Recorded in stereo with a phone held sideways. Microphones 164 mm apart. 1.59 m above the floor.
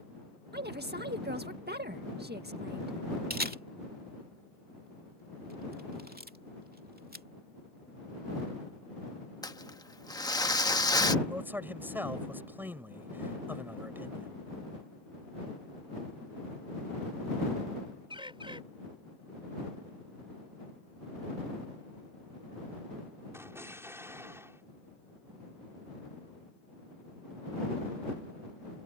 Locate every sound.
0.5 s a woman speaking: 80° right
3.3 s a camera shutter: 65° right (ahead or behind)
9.4 s crumpling: 25° left (ahead or behind)
11.2 s a man speaking: 10° right (ahead or behind)
18.1 s a bird: 30° right (ahead or behind)
23.3 s an explosion: 15° right (ahead or behind)